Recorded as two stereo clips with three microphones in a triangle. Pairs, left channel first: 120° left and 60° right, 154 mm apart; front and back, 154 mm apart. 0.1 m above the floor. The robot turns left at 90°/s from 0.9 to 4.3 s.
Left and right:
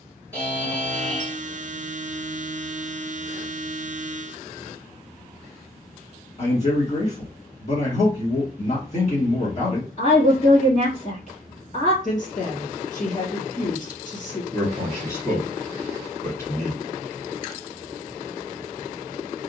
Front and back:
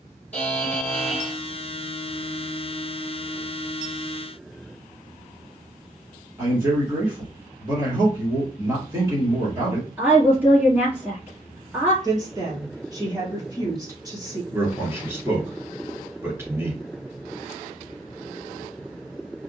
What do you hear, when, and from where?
0.3 s a buzzer: 5° left, 1.9 m; by 1.4 s 40° right, 1.9 m
6.4 s a man speaking: 120° left, 2.5 m
10.0 s a woman speaking: 105° left, 2.5 m
12.0 s a woman speaking: 120° left, 2 m
14.5 s a man speaking: 140° left, 1.3 m